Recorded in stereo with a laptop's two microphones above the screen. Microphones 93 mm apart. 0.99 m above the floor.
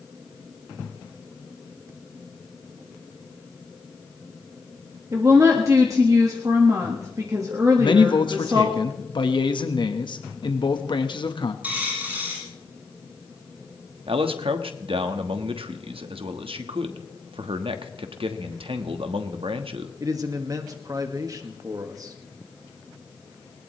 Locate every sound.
5.1 s a woman speaking: 40° right (ahead or behind), 1.6 m
7.8 s a man speaking: 60° left (ahead or behind), 1.2 m
11.6 s a dropped coin: 20° right (ahead or behind), 9.5 m
14.1 s a man speaking: 80° right, 1.3 m
20.0 s a man speaking: 40° right (ahead or behind), 1.6 m